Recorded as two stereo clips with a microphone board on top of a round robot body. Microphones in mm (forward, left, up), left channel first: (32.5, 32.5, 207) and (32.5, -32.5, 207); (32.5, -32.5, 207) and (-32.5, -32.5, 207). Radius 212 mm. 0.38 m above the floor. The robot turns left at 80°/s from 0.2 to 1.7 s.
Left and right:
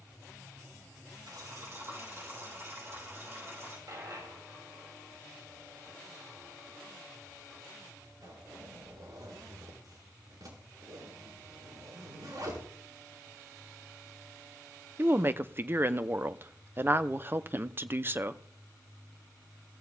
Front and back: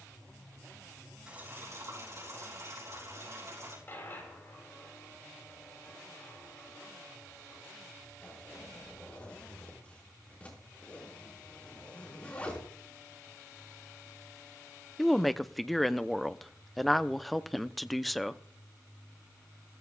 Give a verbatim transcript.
He will make a figure in the world, and I will help him to do so.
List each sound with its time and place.
1.3 s boiling: 105° right, 7.5 m; by 3.8 s 140° right, 7.5 m
3.9 s a dropped coin: 60° right, 8.5 m
8.2 s a zipper: 70° right, 5.5 m
15.0 s a woman speaking: 90° right, 0.9 m